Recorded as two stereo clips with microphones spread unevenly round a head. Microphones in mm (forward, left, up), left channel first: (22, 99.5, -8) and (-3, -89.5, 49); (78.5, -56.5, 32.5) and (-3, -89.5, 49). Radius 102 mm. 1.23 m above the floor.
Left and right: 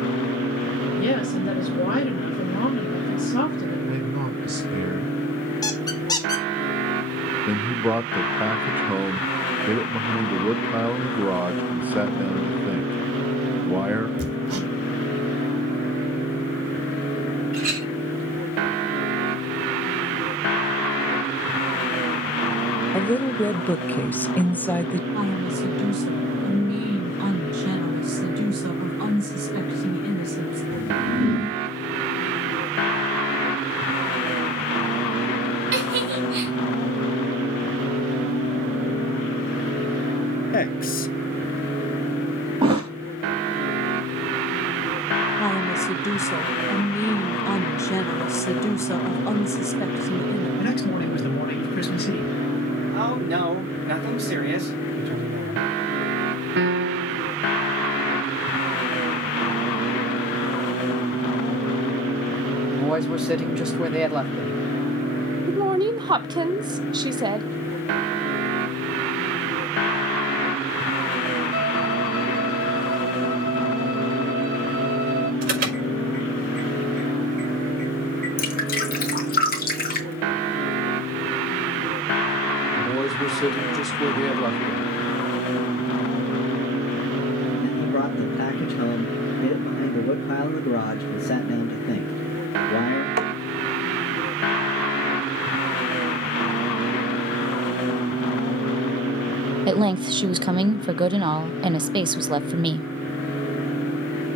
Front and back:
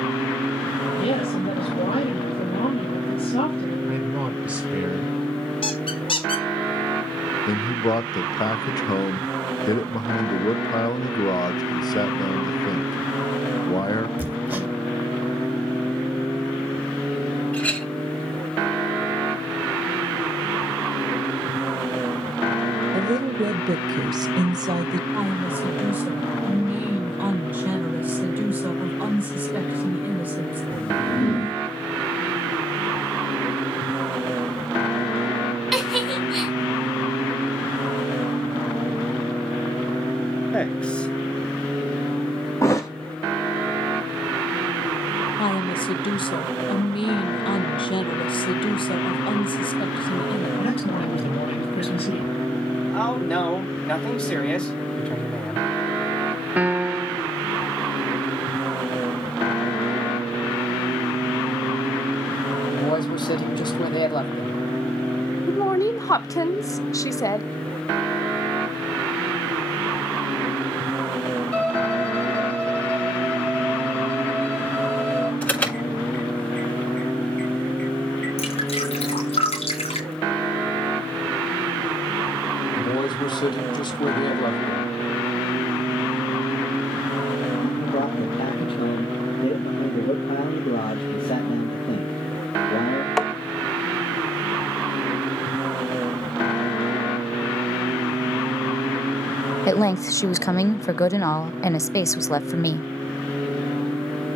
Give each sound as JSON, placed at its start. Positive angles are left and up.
{"t": 0.9, "sound": "a woman speaking", "azimuth_deg": 30, "distance_m": 2.0}
{"t": 3.9, "sound": "a man speaking", "azimuth_deg": -85, "distance_m": 4.5}
{"t": 5.6, "sound": "a squeak", "azimuth_deg": 5, "distance_m": 1.4}
{"t": 7.5, "sound": "a man speaking", "azimuth_deg": -10, "distance_m": 0.8}
{"t": 14.2, "sound": "hammering", "azimuth_deg": -90, "distance_m": 2.0}
{"t": 17.5, "sound": "a clink", "azimuth_deg": -55, "distance_m": 5.5}
{"t": 22.9, "sound": "a woman speaking", "azimuth_deg": 150, "distance_m": 0.7}
{"t": 25.1, "sound": "a woman speaking", "azimuth_deg": -90, "distance_m": 5.0}
{"t": 30.7, "sound": "a whoosh", "azimuth_deg": -50, "distance_m": 4.5}
{"t": 35.7, "sound": "a giggle", "azimuth_deg": -75, "distance_m": 3.0}
{"t": 40.5, "sound": "a man speaking", "azimuth_deg": 95, "distance_m": 0.7}
{"t": 42.6, "sound": "a thud", "azimuth_deg": -40, "distance_m": 4.0}
{"t": 45.4, "sound": "a woman speaking", "azimuth_deg": 10, "distance_m": 1.4}
{"t": 50.6, "sound": "a man speaking", "azimuth_deg": 40, "distance_m": 3.5}
{"t": 52.9, "sound": "a man speaking", "azimuth_deg": -60, "distance_m": 5.0}
{"t": 56.6, "sound": "a piano", "azimuth_deg": -80, "distance_m": 0.6}
{"t": 62.7, "sound": "a man speaking", "azimuth_deg": -10, "distance_m": 2.5}
{"t": 65.5, "sound": "a woman speaking", "azimuth_deg": -25, "distance_m": 1.1}
{"t": 71.5, "sound": "a violin", "azimuth_deg": -55, "distance_m": 3.5}
{"t": 75.4, "sound": "an alarm", "azimuth_deg": -50, "distance_m": 5.0}
{"t": 78.4, "sound": "dripping", "azimuth_deg": 35, "distance_m": 3.0}
{"t": 82.7, "sound": "a man speaking", "azimuth_deg": -5, "distance_m": 3.0}
{"t": 87.6, "sound": "a man speaking", "azimuth_deg": 45, "distance_m": 1.4}
{"t": 93.2, "sound": "tapping", "azimuth_deg": -70, "distance_m": 0.9}
{"t": 99.7, "sound": "a woman speaking", "azimuth_deg": -25, "distance_m": 0.5}